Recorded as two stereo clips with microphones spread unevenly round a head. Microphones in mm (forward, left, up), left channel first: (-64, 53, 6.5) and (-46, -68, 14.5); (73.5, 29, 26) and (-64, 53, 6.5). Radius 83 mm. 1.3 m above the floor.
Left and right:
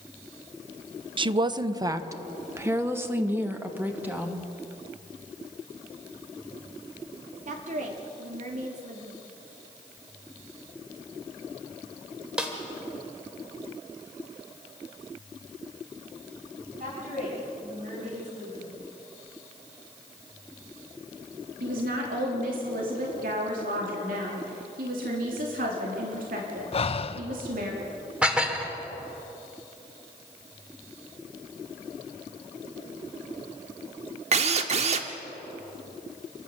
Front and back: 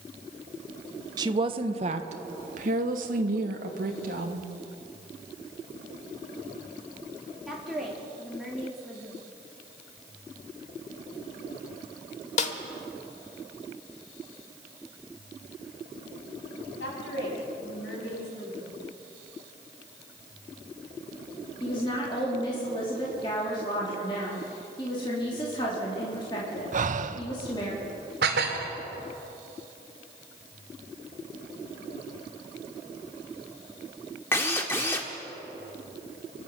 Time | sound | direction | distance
1.2 | a woman speaking | 130° right | 0.9 m
7.5 | a woman speaking | 100° right | 3.5 m
12.4 | a snare drum | straight ahead | 1.5 m
16.8 | a woman speaking | 30° right | 8.5 m
21.6 | a woman speaking | 75° right | 3 m
26.7 | breathing | 140° left | 1.0 m
28.2 | dishes clattering | 160° right | 3 m
34.3 | a drill | 75° right | 1.2 m